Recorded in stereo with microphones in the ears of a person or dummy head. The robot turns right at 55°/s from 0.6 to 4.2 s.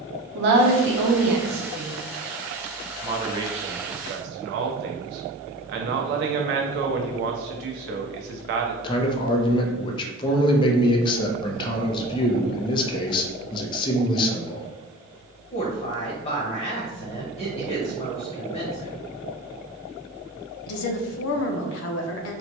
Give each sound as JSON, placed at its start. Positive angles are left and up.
{"t": 0.3, "sound": "a woman speaking", "azimuth_deg": -110, "distance_m": 0.7}
{"t": 3.0, "sound": "a man speaking", "azimuth_deg": -170, "distance_m": 0.7}
{"t": 8.8, "sound": "a man speaking", "side_deg": 30, "distance_m": 0.5}
{"t": 15.5, "sound": "a woman speaking", "side_deg": 35, "distance_m": 0.7}
{"t": 20.7, "sound": "a woman speaking", "side_deg": 70, "distance_m": 0.6}